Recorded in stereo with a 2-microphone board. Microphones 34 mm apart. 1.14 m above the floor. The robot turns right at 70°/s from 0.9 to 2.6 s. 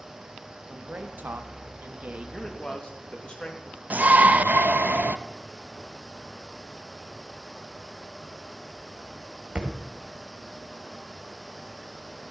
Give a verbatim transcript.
From great top, engage. Here it was that the strength.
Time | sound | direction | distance
0.7 | a woman speaking | 130° right | 1.2 m
2.3 | a man speaking | 15° left (ahead or behind) | 2 m
3.9 | a shout | 50° right (ahead or behind) | 0.8 m
9.6 | a thud | 35° right (ahead or behind) | 1.7 m